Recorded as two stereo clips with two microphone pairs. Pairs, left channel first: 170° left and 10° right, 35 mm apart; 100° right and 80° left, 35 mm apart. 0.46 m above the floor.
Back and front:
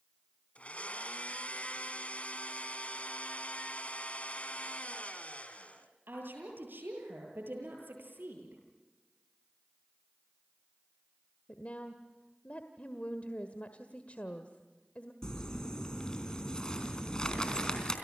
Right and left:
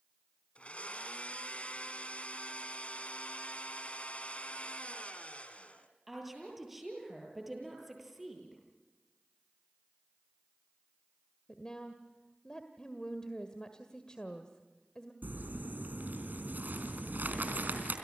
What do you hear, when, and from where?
0.6 s a blender: 145° right, 2 m
6.1 s a woman speaking: 5° right, 8.5 m
11.5 s a woman speaking: 160° right, 1.6 m
15.2 s crumpling: 100° left, 3.5 m